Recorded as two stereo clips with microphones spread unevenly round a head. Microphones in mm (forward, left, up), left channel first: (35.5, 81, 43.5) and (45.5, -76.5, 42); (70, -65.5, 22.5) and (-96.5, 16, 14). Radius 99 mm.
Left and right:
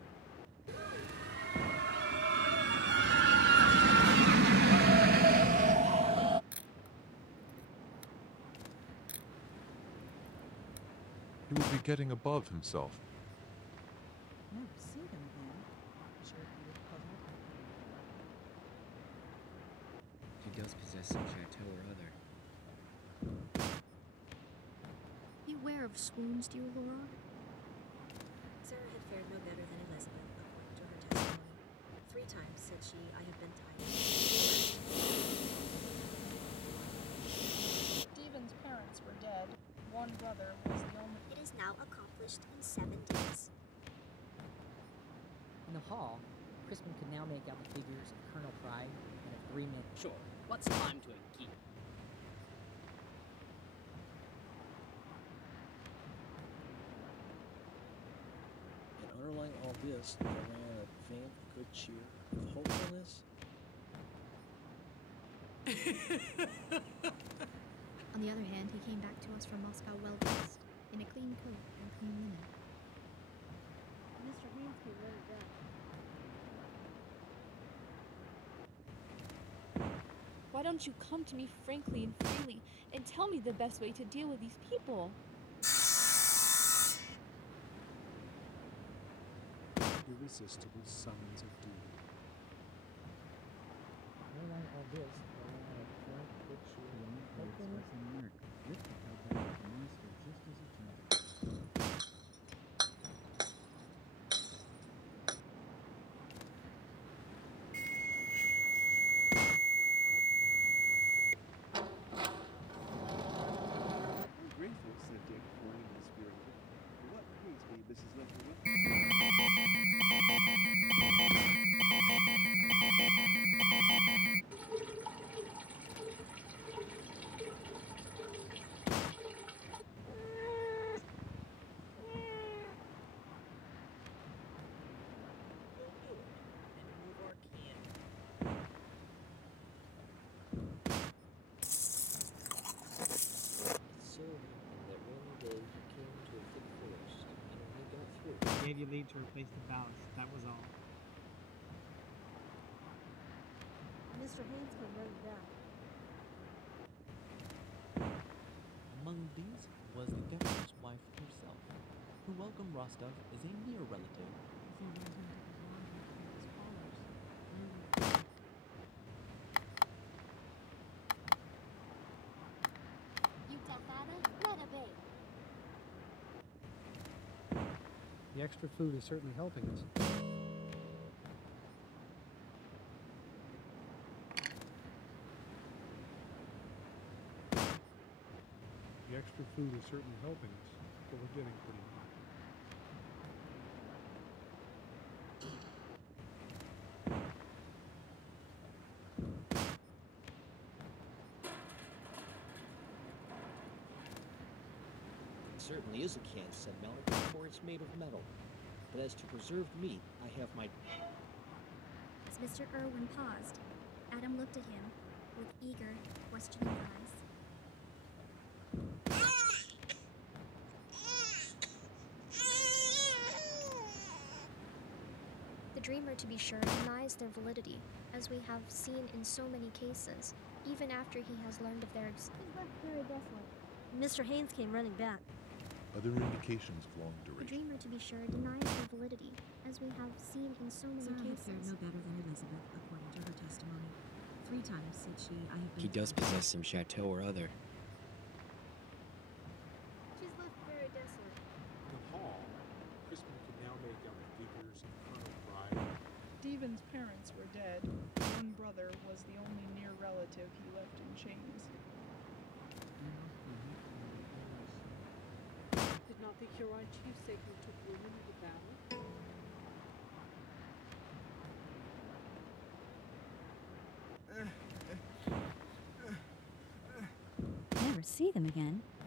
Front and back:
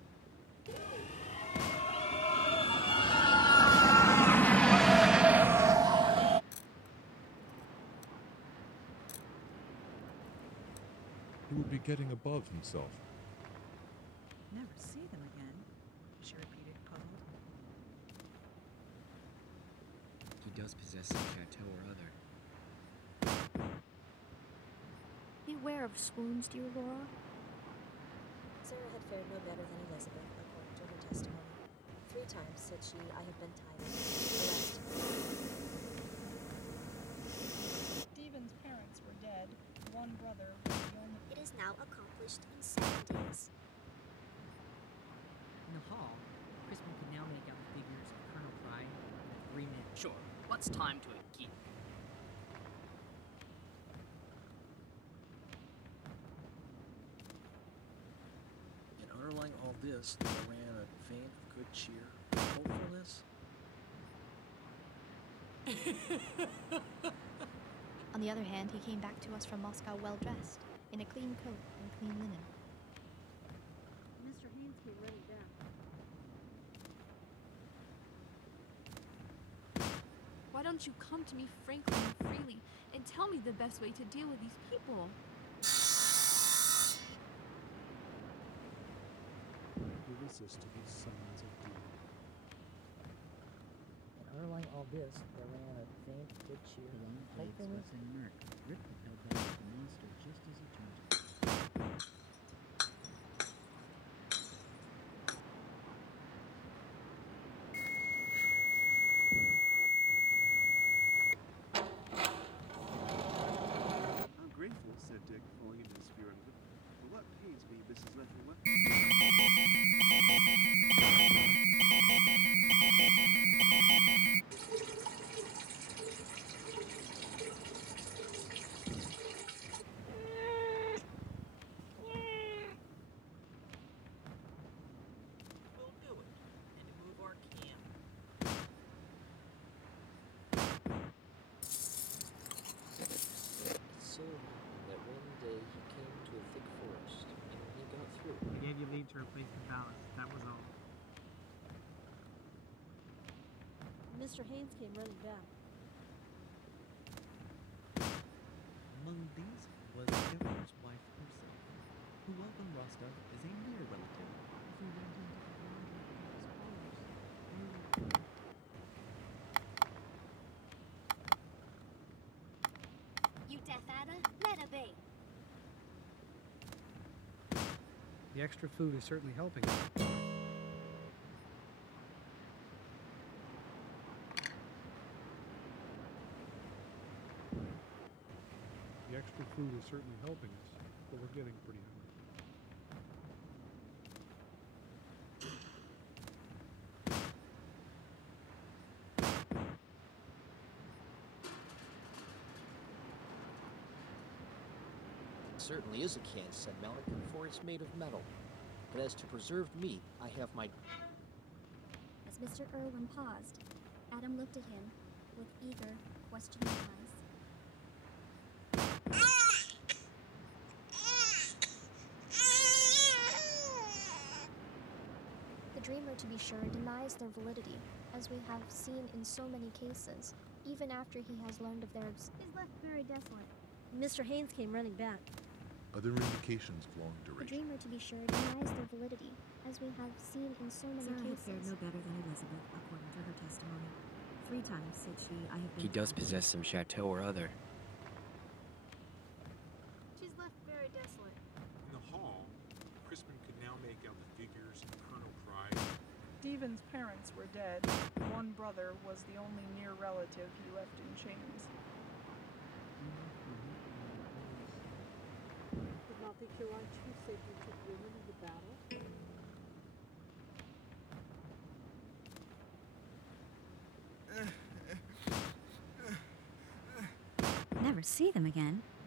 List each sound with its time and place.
0.7 s a scream: 75° right; by 6.4 s 150° right
6.5 s a camera shutter: 5° right
11.5 s a man speaking: 5° right
14.5 s a woman speaking: 165° left
20.4 s a man speaking: 135° left
25.5 s a woman speaking: 105° right
28.6 s a woman speaking: 95° right
33.8 s breathing: 45° left
38.1 s a woman speaking: 35° left
41.3 s a woman speaking: 110° left
45.7 s a man speaking: 20° right
50.0 s a man speaking: 160° left
59.0 s a man speaking: 150° left
65.7 s a giggle: 95° left
68.1 s a woman speaking: 120° right
74.2 s a woman speaking: 50° right
80.5 s a woman speaking: 35° right
85.6 s sawing: 140° left
90.1 s a man speaking: 35° left
94.2 s a man speaking: 145° right
96.9 s a man speaking: 160° right
101.1 s hammering: 20° right
107.7 s an alarm: 50° right
111.7 s a sliding door: 150° right
114.4 s a man speaking: 140° left
118.7 s an alarm: 170° right
124.5 s dripping: 170° right
129.9 s a cat meowing: 160° left
135.8 s a man speaking: 145° left
141.6 s chewing: 20° left
143.9 s a man speaking: 145° right
148.5 s a man speaking: 40° right
154.1 s a woman speaking: 150° right
158.9 s a man speaking: 35° right
164.7 s a woman speaking: 105° left
167.9 s an alarm clock: 120° left
173.5 s a woman speaking: 155° right
178.3 s a man speaking: 155° left
180.0 s a guitar: 150° right
184.3 s cutlery clinking: 55° right
189.1 s a man speaking: 120° left
195.4 s a gunshot: 150° right
201.4 s crushing: 10° right
205.6 s a man speaking: 140° right
210.8 s a violin: 40° right
212.2 s a woman speaking: 85° left
219.1 s a baby crying: 150° right
225.8 s a woman speaking: 85° left
232.4 s a woman speaking: 160° left
233.9 s a woman speaking: 100° left
235.9 s a man speaking: 140° left
237.4 s a woman speaking: 80° right
241.0 s a woman speaking: 105° right
245.8 s a man speaking: 125° right
250.2 s a woman speaking: 130° left
251.8 s a man speaking: 160° left
256.4 s a woman speaking: 130° right
263.0 s a man speaking: 70° right
266.1 s a woman speaking: 75° left
268.9 s a piano: 25° left
274.3 s crying: 175° right
277.8 s a woman speaking: 155° left